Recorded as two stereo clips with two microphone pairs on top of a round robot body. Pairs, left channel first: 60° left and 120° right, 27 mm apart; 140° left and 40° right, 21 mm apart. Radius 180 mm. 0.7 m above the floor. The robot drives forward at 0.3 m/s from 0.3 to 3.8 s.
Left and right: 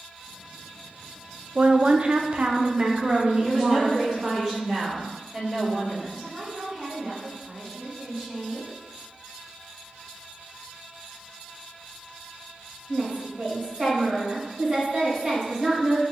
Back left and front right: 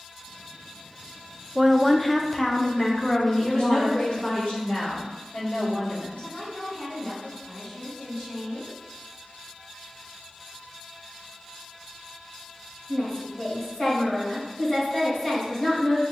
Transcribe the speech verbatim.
Boil one half pound of macaroni in water. There's no great fudge now, and no wonderment. Have I not had enough of pleasures and change? Messy face, said Marilla, whose aesthetic sense was not noticeable.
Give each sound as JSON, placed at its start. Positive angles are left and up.
{"t": 1.6, "sound": "a woman speaking", "azimuth_deg": -105, "distance_m": 0.6}
{"t": 3.5, "sound": "a woman speaking", "azimuth_deg": 175, "distance_m": 1.8}
{"t": 6.2, "sound": "a woman speaking", "azimuth_deg": 180, "distance_m": 1.3}
{"t": 12.9, "sound": "a woman speaking", "azimuth_deg": -155, "distance_m": 1.7}